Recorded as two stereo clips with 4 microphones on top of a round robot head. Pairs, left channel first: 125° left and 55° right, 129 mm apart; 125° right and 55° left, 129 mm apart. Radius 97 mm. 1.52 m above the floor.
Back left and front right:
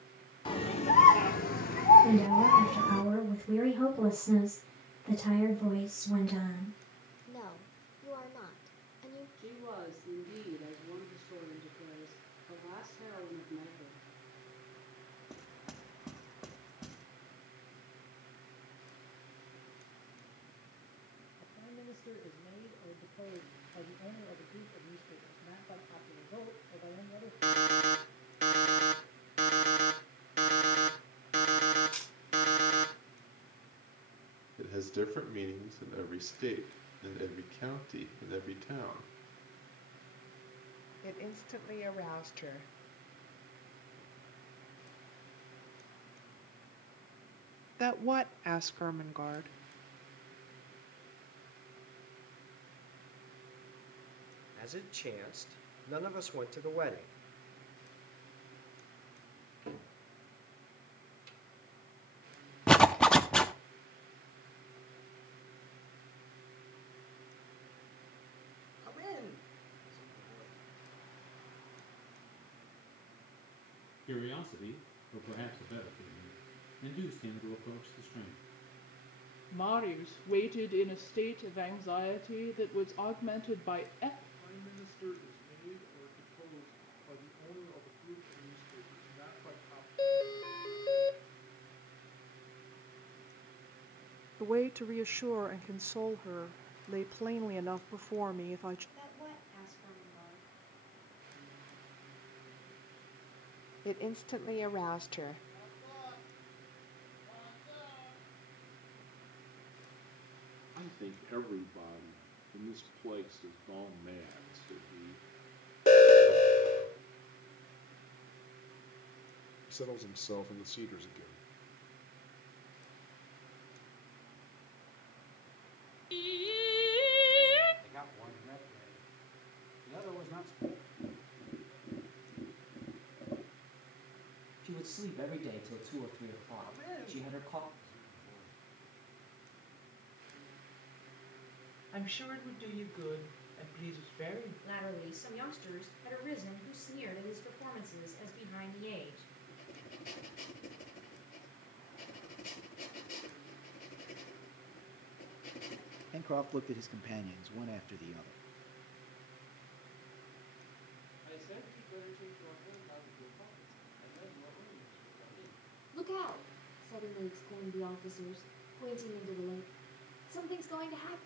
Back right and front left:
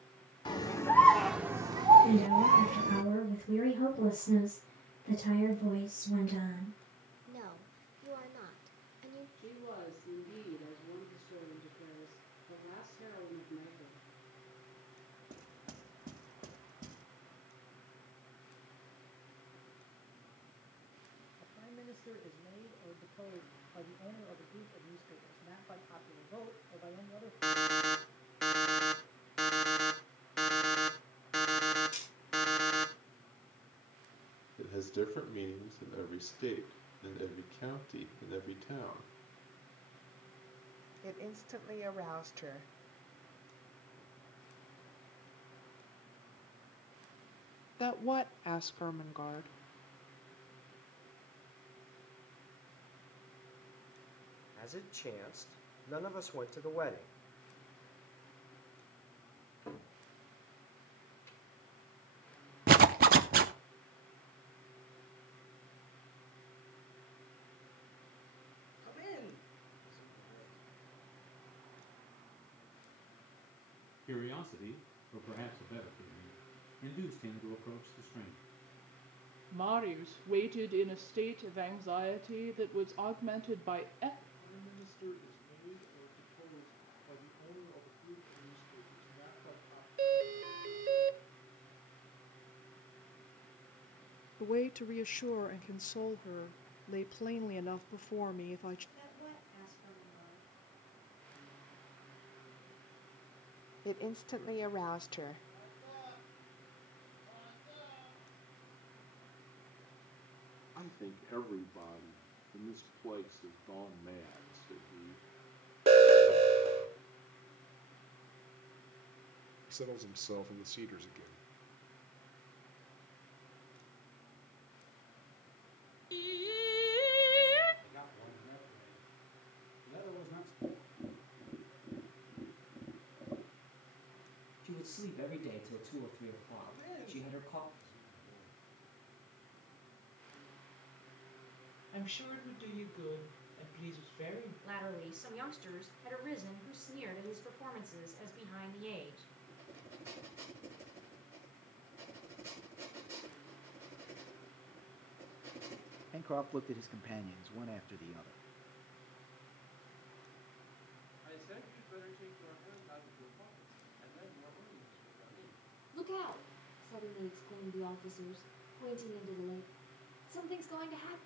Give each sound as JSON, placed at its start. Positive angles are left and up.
{"t": 0.5, "sound": "a scream", "azimuth_deg": 180, "distance_m": 1.0}
{"t": 2.0, "sound": "a woman speaking", "azimuth_deg": -150, "distance_m": 10.0}
{"t": 7.3, "sound": "a woman speaking", "azimuth_deg": 65, "distance_m": 1.0}
{"t": 9.4, "sound": "a woman speaking", "azimuth_deg": -115, "distance_m": 3.5}
{"t": 15.3, "sound": "knocking", "azimuth_deg": 30, "distance_m": 1.3}
{"t": 21.4, "sound": "a man speaking", "azimuth_deg": 155, "distance_m": 1.5}
{"t": 27.4, "sound": "an alarm clock", "azimuth_deg": -40, "distance_m": 1.0}
{"t": 31.9, "sound": "a camera shutter", "azimuth_deg": -155, "distance_m": 3.0}
{"t": 34.6, "sound": "a man speaking", "azimuth_deg": -85, "distance_m": 2.5}
{"t": 41.0, "sound": "a woman speaking", "azimuth_deg": 125, "distance_m": 1.2}
{"t": 47.8, "sound": "a woman speaking", "azimuth_deg": -75, "distance_m": 0.6}
{"t": 54.6, "sound": "a man speaking", "azimuth_deg": -55, "distance_m": 1.2}
{"t": 59.4, "sound": "a cupboard door", "azimuth_deg": -50, "distance_m": 1.9}
{"t": 62.7, "sound": "a zipper", "azimuth_deg": 40, "distance_m": 0.5}
{"t": 68.8, "sound": "a man speaking", "azimuth_deg": -115, "distance_m": 4.5}
{"t": 74.1, "sound": "a man speaking", "azimuth_deg": 165, "distance_m": 2.0}
{"t": 79.5, "sound": "a woman speaking", "azimuth_deg": 90, "distance_m": 0.7}
{"t": 84.2, "sound": "a man speaking", "azimuth_deg": -160, "distance_m": 4.5}
{"t": 90.0, "sound": "a doorbell", "azimuth_deg": 65, "distance_m": 1.1}
{"t": 94.4, "sound": "a woman speaking", "azimuth_deg": -130, "distance_m": 0.6}
{"t": 99.0, "sound": "a woman speaking", "azimuth_deg": -140, "distance_m": 10.0}
{"t": 103.8, "sound": "a woman speaking", "azimuth_deg": 180, "distance_m": 0.6}
{"t": 105.5, "sound": "a man speaking", "azimuth_deg": 175, "distance_m": 9.5}
{"t": 110.8, "sound": "a man speaking", "azimuth_deg": -55, "distance_m": 3.0}
{"t": 115.9, "sound": "an alarm", "azimuth_deg": 100, "distance_m": 2.5}
{"t": 119.7, "sound": "a man speaking", "azimuth_deg": 75, "distance_m": 1.0}
{"t": 126.1, "sound": "singing", "azimuth_deg": 175, "distance_m": 0.6}
{"t": 127.8, "sound": "a man speaking", "azimuth_deg": -140, "distance_m": 3.5}
{"t": 130.6, "sound": "tapping", "azimuth_deg": 155, "distance_m": 1.5}
{"t": 134.6, "sound": "a man speaking", "azimuth_deg": -110, "distance_m": 2.0}
{"t": 136.6, "sound": "a man speaking", "azimuth_deg": -160, "distance_m": 3.5}
{"t": 141.9, "sound": "a woman speaking", "azimuth_deg": -160, "distance_m": 5.5}
{"t": 144.6, "sound": "a woman speaking", "azimuth_deg": 140, "distance_m": 6.0}
{"t": 149.5, "sound": "breathing", "azimuth_deg": 130, "distance_m": 6.5}
{"t": 156.1, "sound": "a man speaking", "azimuth_deg": -25, "distance_m": 0.6}
{"t": 161.2, "sound": "a woman speaking", "azimuth_deg": 160, "distance_m": 8.0}
{"t": 165.9, "sound": "a woman speaking", "azimuth_deg": 180, "distance_m": 4.5}